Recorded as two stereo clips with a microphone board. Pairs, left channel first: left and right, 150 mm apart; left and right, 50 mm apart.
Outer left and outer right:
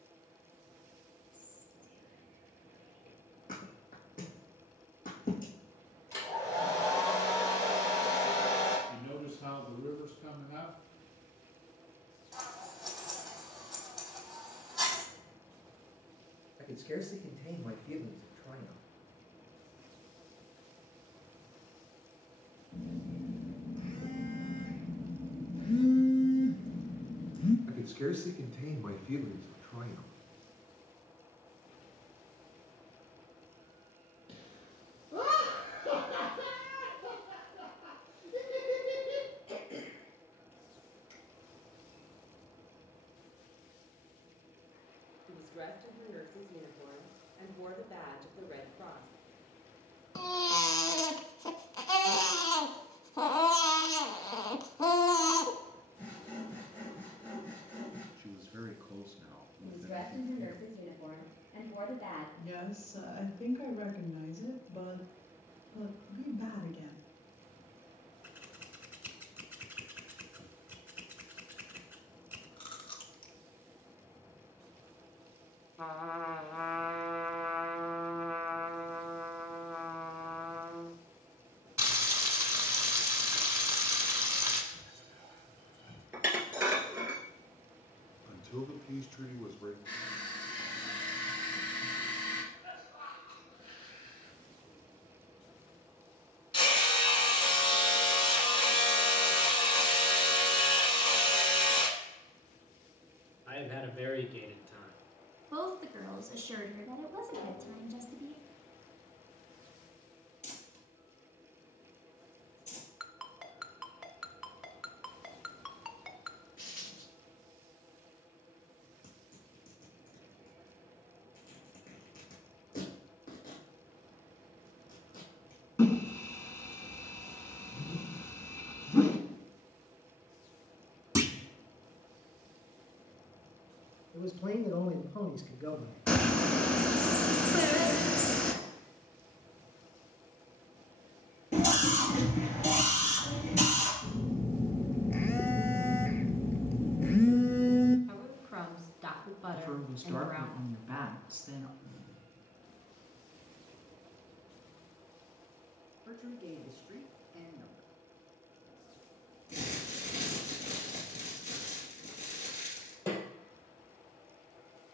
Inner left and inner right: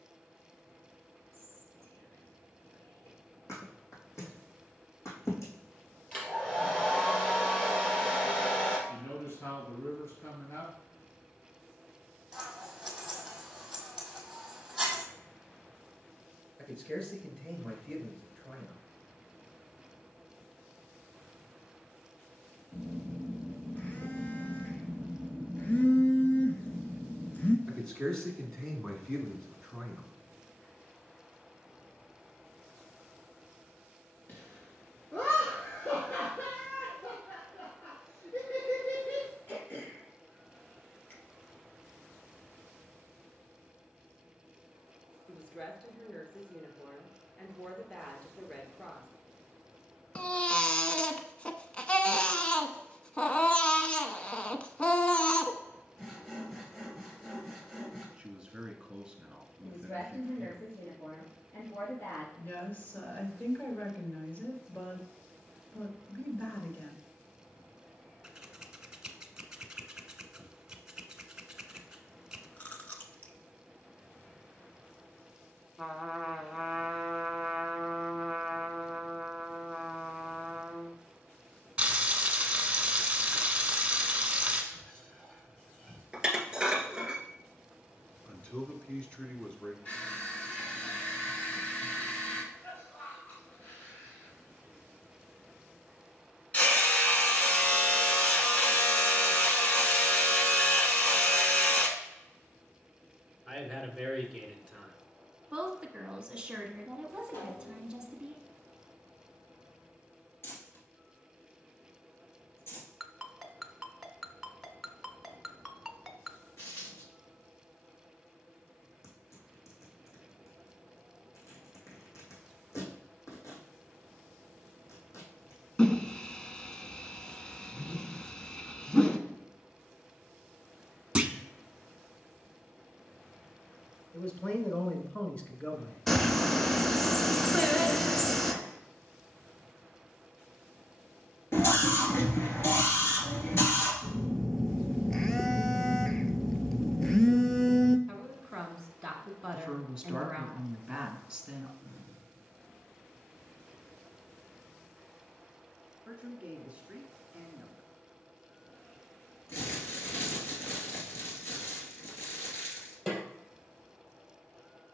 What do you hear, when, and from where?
1.3 s whispering: 65° left (ahead or behind), 3 m
3.5 s a thud: 70° left (ahead or behind), 2.5 m
6.1 s a hair dryer: 20° left (ahead or behind), 3.5 m
8.9 s a man speaking: 55° left (ahead or behind), 3 m
12.3 s scissors: centre (ahead or behind), 1.7 m
16.6 s a man speaking: 20° left (ahead or behind), 2.5 m
22.7 s a phone buzzing: 35° left (ahead or behind), 1.1 m
27.7 s a man speaking: 10° left (ahead or behind), 1.3 m
34.3 s laughter: 40° left (ahead or behind), 2.5 m
39.5 s throat clearing: 40° left (ahead or behind), 3.5 m
45.3 s a woman speaking: 25° left (ahead or behind), 2.5 m
50.1 s a baby crying: 25° left (ahead or behind), 0.6 m
56.0 s sawing: 10° left (ahead or behind), 3 m
58.2 s a man speaking: 15° right (ahead or behind), 1.7 m
59.6 s a woman speaking: 50° left (ahead or behind), 3.5 m
62.4 s a woman speaking: 45° left (ahead or behind), 2.5 m
68.2 s scissors: 15° right (ahead or behind), 1.0 m
72.6 s chewing: 35° left (ahead or behind), 1.0 m
75.8 s a trumpet: 5° left (ahead or behind), 0.9 m
81.8 s frying: 20° right (ahead or behind), 1.4 m
84.7 s whispering: 20° left (ahead or behind), 1.9 m
86.1 s dishes clattering: 10° right (ahead or behind), 1.6 m
88.2 s a man speaking: 25° left (ahead or behind), 1.4 m
89.8 s crushing: 35° left (ahead or behind), 1.9 m
92.5 s a cough: 40° left (ahead or behind), 2 m
96.5 s hammering: 35° left (ahead or behind), 0.9 m
103.5 s a man speaking: 10° left (ahead or behind), 1.5 m
105.5 s a woman speaking: 20° right (ahead or behind), 1.3 m
107.3 s a snare drum: 65° left (ahead or behind), 4 m
110.4 s crumpling: 55° left (ahead or behind), 2 m
113.0 s a ringtone: 5° right (ahead or behind), 0.9 m
116.6 s a dropped coin: 70° left (ahead or behind), 3 m
119.0 s tearing paper: 70° left (ahead or behind), 2.5 m
125.8 s a whoosh: 20° left (ahead or behind), 0.6 m
131.2 s a clunk: 20° right (ahead or behind), 0.5 m
134.1 s a man speaking: 30° left (ahead or behind), 1.3 m
136.1 s a bird: 10° left (ahead or behind), 1.0 m
137.5 s singing: 20° left (ahead or behind), 1.0 m
141.5 s a scream: 55° left (ahead or behind), 2 m
144.0 s a phone buzzing: 15° left (ahead or behind), 0.5 m
148.1 s a woman speaking: 10° left (ahead or behind), 1.2 m
149.5 s a woman speaking: 10° right (ahead or behind), 1.4 m
151.8 s an explosion: 60° left (ahead or behind), 3 m
156.1 s a man speaking: 20° right (ahead or behind), 1.5 m
159.5 s crumpling: 55° left (ahead or behind), 1.8 m
163.1 s a snare drum: 15° left (ahead or behind), 3 m